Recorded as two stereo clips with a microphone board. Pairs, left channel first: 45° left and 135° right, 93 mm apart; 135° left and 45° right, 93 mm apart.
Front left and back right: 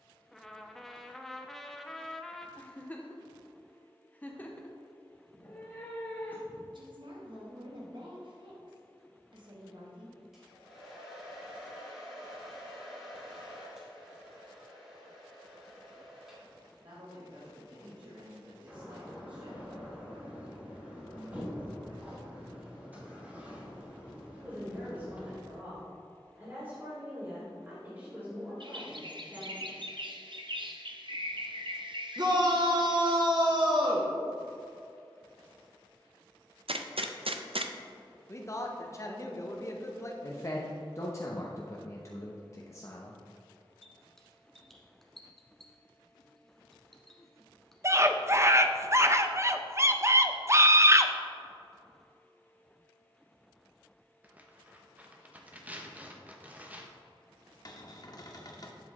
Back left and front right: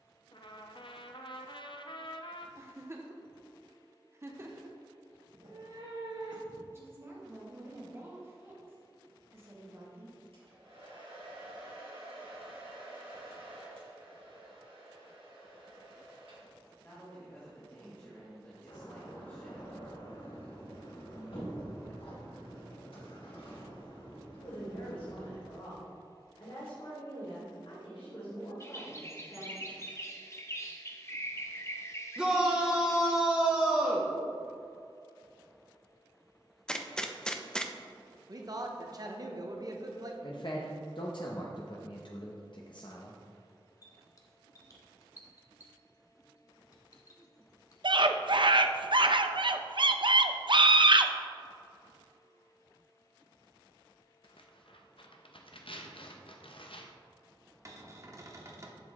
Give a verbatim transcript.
Not only about the danger in the disabled ship. I was nervous when I dropped. And as for Amelia, I think she was more frightened than... Goal! We thought that Chattanooga would be a good place. Hey, Fed, don't tell Mark to put me into a lunatic asylum.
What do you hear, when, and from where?
0.3 s a trumpet: 130° left, 0.6 m
2.6 s a giggle: 15° right, 0.8 m
5.3 s a cat meowing: 20° right, 1.8 m
6.7 s a woman speaking: 105° right, 2 m
10.3 s a hair dryer: 50° right, 3 m
16.8 s a man speaking: 155° right, 1.8 m
18.7 s a door slam: 155° left, 2.5 m
24.4 s a woman speaking: 160° left, 2.5 m
28.6 s a bird: 165° right, 0.9 m
32.2 s a shout: 125° right, 1.1 m
36.7 s a gunshot: 145° right, 0.5 m
38.3 s a man speaking: 5° right, 1.0 m
40.2 s a man speaking: 100° left, 0.7 m
43.8 s a squeak: 130° left, 1.2 m
47.8 s a scream: 75° right, 0.6 m
54.2 s tearing paper: 155° left, 0.8 m
57.6 s a cupboard door: 5° left, 1.0 m